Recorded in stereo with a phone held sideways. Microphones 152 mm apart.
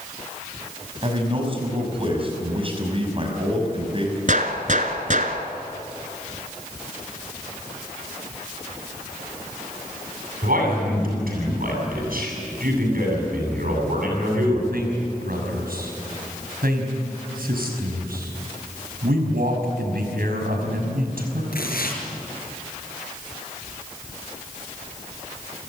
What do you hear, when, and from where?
1.0 s a man speaking: 35° right (ahead or behind), 6 m
4.3 s a gunshot: 55° right (ahead or behind), 1.7 m
10.4 s a man speaking: 75° right (ahead or behind), 8.5 m
14.7 s a man speaking: 85° right, 5 m
21.5 s tearing paper: 80° left, 5 m